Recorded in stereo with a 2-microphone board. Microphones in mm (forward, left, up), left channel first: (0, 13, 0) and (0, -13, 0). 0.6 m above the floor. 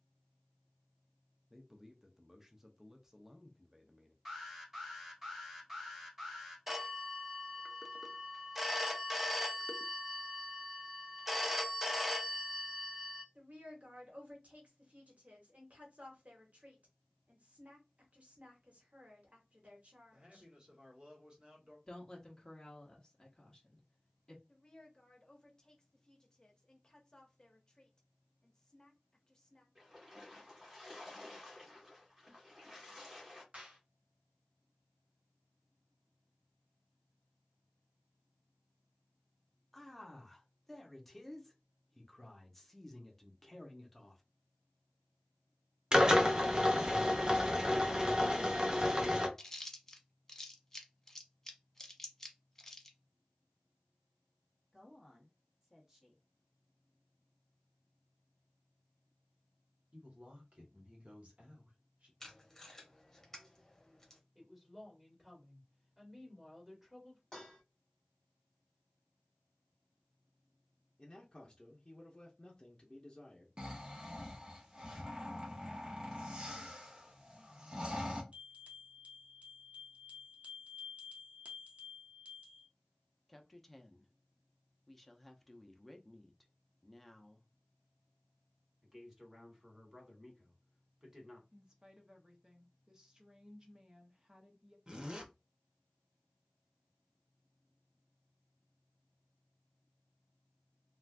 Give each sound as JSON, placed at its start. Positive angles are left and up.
{"t": 1.5, "sound": "a man speaking", "side_deg": -10, "distance_m": 0.5}
{"t": 4.2, "sound": "an alarm", "side_deg": -15, "distance_m": 2.5}
{"t": 6.7, "sound": "a phone ringing", "side_deg": -10, "distance_m": 0.5}
{"t": 13.3, "sound": "a woman speaking", "side_deg": -60, "distance_m": 1.3}
{"t": 20.1, "sound": "a man speaking", "side_deg": -30, "distance_m": 1.4}
{"t": 21.9, "sound": "a woman speaking", "side_deg": 20, "distance_m": 0.8}
{"t": 24.5, "sound": "a woman speaking", "side_deg": 30, "distance_m": 0.9}
{"t": 29.8, "sound": "a splash", "side_deg": -20, "distance_m": 1.5}
{"t": 33.5, "sound": "a clap", "side_deg": -45, "distance_m": 1.2}
{"t": 39.7, "sound": "a man speaking", "side_deg": 10, "distance_m": 0.8}
{"t": 45.9, "sound": "a drill", "side_deg": -30, "distance_m": 0.6}
{"t": 49.4, "sound": "chewing", "side_deg": 10, "distance_m": 0.7}
{"t": 54.7, "sound": "a woman speaking", "side_deg": -10, "distance_m": 1.2}
{"t": 59.9, "sound": "a woman speaking", "side_deg": -50, "distance_m": 1.5}
{"t": 62.2, "sound": "tape being pulled", "side_deg": 15, "distance_m": 1.0}
{"t": 64.3, "sound": "a woman speaking", "side_deg": -15, "distance_m": 2.0}
{"t": 67.3, "sound": "dishes clattering", "side_deg": 15, "distance_m": 1.0}
{"t": 71.0, "sound": "a man speaking", "side_deg": 25, "distance_m": 0.7}
{"t": 73.6, "sound": "snoring", "side_deg": -30, "distance_m": 0.7}
{"t": 78.3, "sound": "a bell", "side_deg": -50, "distance_m": 0.7}
{"t": 83.3, "sound": "a woman speaking", "side_deg": 5, "distance_m": 0.5}
{"t": 88.8, "sound": "a man speaking", "side_deg": -20, "distance_m": 1.4}
{"t": 91.5, "sound": "a woman speaking", "side_deg": -20, "distance_m": 0.7}
{"t": 94.9, "sound": "a zipper", "side_deg": -35, "distance_m": 0.6}